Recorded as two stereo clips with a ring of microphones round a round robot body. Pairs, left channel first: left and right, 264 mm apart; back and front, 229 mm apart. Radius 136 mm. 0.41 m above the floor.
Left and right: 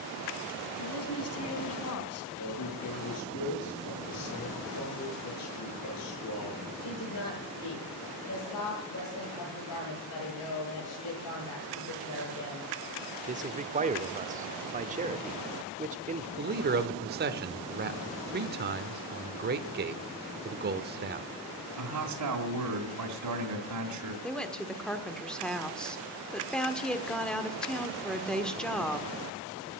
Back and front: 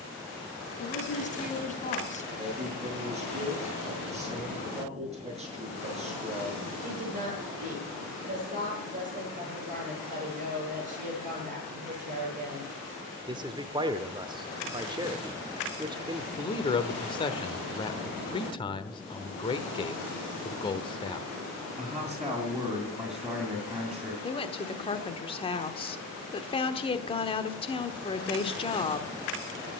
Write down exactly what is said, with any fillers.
What is Taylor's boss? Because skills have the same color, texture as straw. He did not speak. The soft rustling of the garments let him know that she had gone back to her chair again. This is required of us by charity. Which in the leader of the procession rapped three times on the great gate to the gold staff. A hostile word by starting an adventure. We went to the carpenter's house, but found he had gone out of town for a day's job.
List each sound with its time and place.
0.8 s a woman speaking: 125° left, 3 m
2.4 s a man speaking: 60° left, 8 m
6.8 s a woman speaking: 55° left, 10 m
13.3 s a man speaking: 55° right, 1.0 m
16.4 s a man speaking: 120° right, 1.1 m
21.8 s a man speaking: 85° right, 2.5 m
24.2 s a woman speaking: 175° left, 1.3 m